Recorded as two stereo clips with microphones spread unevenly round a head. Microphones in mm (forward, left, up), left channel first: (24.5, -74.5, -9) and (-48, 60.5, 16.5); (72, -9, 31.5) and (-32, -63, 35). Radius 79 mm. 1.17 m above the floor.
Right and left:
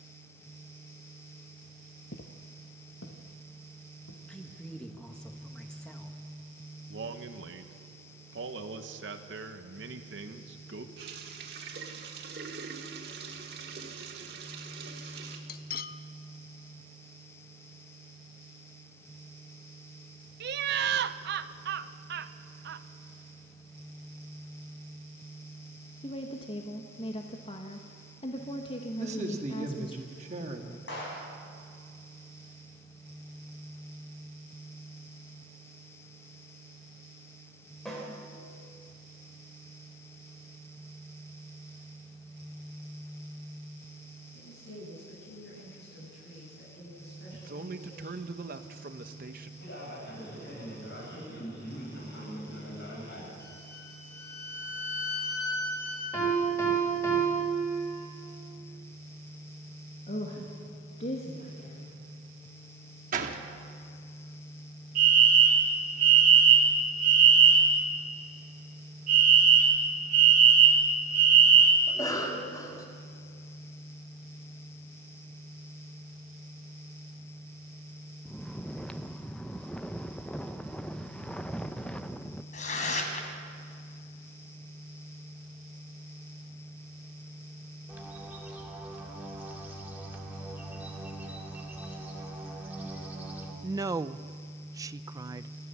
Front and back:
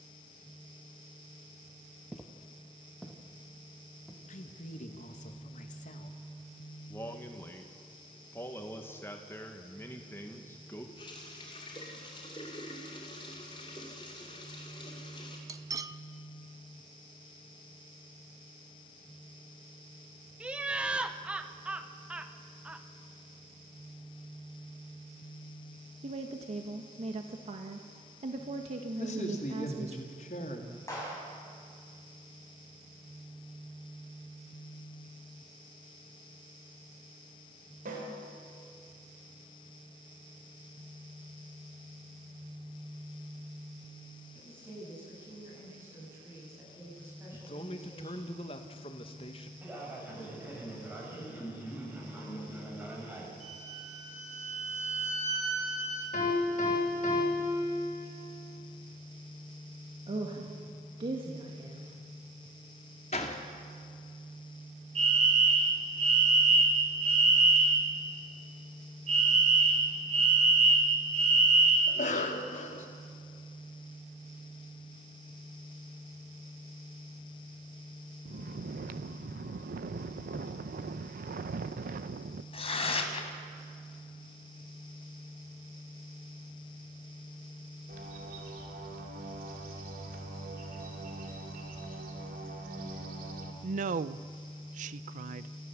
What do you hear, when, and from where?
2.1 s footsteps: 65° right, 1.6 m; by 4.2 s 60° right, 4 m
4.3 s a woman speaking: 20° left, 1.7 m
6.9 s a man speaking: 100° left, 1.4 m
11.0 s a running tap: 90° left, 2 m
15.5 s cutlery clinking: 95° right, 0.6 m
20.4 s laughter: 125° left, 0.9 m
26.0 s a woman speaking: 120° right, 1.2 m
29.0 s a man speaking: 65° left, 2 m
30.9 s a clap: 35° right, 7.5 m
37.9 s a snare drum: 150° right, 4 m
44.4 s a woman speaking: 85° right, 10 m
47.3 s a man speaking: 75° left, 1.2 m
49.6 s a man speaking: 80° right, 8.5 m
53.4 s a violin: 135° right, 6.5 m
56.1 s a piano: 15° left, 5 m
60.1 s a woman speaking: 105° right, 1.9 m
63.1 s a door slam: 80° left, 1.5 m
65.0 s a fire alarm: 160° left, 4 m
71.9 s a cough: 10° left, 2.5 m
78.2 s snoring: 150° right, 0.6 m
82.5 s tearing paper: 10° right, 2.5 m
87.9 s a bird: 165° right, 2 m
93.6 s a woman speaking: 170° right, 0.6 m